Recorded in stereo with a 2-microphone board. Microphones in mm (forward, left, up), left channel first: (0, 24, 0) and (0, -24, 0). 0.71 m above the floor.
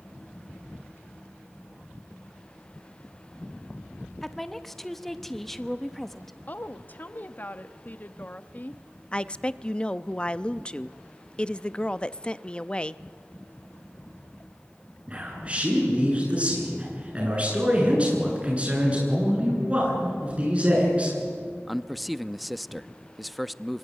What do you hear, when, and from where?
4.2 s a woman speaking: 5° left (ahead or behind), 0.9 m
6.5 s a woman speaking: 35° left (ahead or behind), 1.0 m
9.1 s a woman speaking: 20° left (ahead or behind), 0.6 m
15.1 s a man speaking: 25° right (ahead or behind), 9.5 m
21.7 s a man speaking: centre (ahead or behind), 0.6 m